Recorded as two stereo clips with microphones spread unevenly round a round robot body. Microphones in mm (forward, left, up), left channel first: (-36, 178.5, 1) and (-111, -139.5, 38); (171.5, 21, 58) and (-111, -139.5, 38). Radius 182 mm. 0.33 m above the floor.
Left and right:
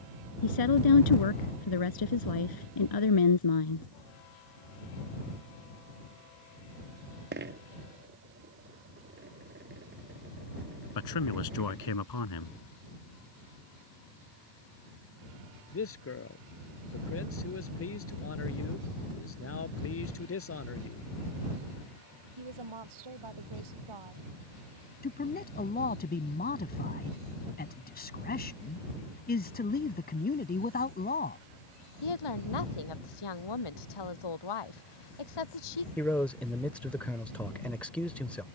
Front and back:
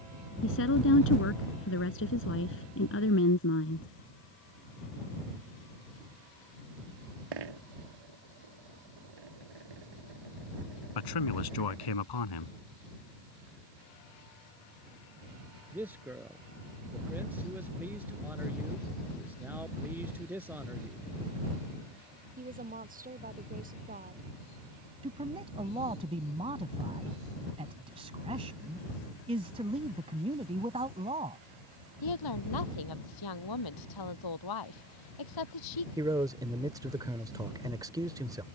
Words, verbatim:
He settled down to work for the rest of his life in other men's mines. A tremulous joy came upon him. This girl, the prince who was pleased to honor you, is now pleased to dishonor you. He was a monster by the grace of God. To permit a law to be modified at discretion is to leave the community without law. He had learned nothing of this young woman to tell his old wife, except that she... He rose in the midst of the colonel's talk and excused himself.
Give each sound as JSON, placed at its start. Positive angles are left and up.
{"t": 0.4, "sound": "a woman speaking", "azimuth_deg": 85}
{"t": 7.3, "sound": "a dropped coin", "azimuth_deg": -160}
{"t": 10.9, "sound": "a man speaking", "azimuth_deg": 40}
{"t": 15.7, "sound": "a man speaking", "azimuth_deg": 125}
{"t": 22.4, "sound": "a woman speaking", "azimuth_deg": -85}
{"t": 25.0, "sound": "a man speaking", "azimuth_deg": 135}
{"t": 32.0, "sound": "a woman speaking", "azimuth_deg": 65}
{"t": 36.0, "sound": "a man speaking", "azimuth_deg": 145}